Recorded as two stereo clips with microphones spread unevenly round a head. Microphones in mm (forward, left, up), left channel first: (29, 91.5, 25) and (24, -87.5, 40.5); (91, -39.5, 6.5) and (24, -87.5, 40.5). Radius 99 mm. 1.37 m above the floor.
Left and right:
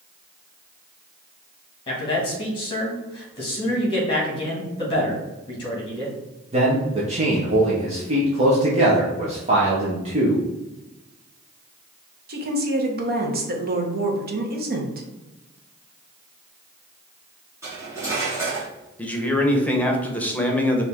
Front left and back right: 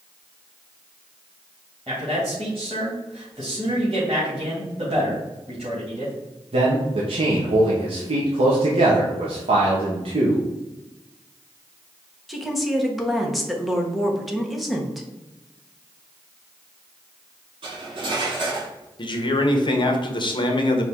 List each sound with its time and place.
1.9 s a man speaking: 155° left, 1.9 m
6.5 s a man speaking: 150° right, 0.9 m
12.3 s a woman speaking: 55° right, 1.2 m
17.6 s cutlery clinking: 165° right, 1.7 m
19.0 s a man speaking: 5° left, 1.0 m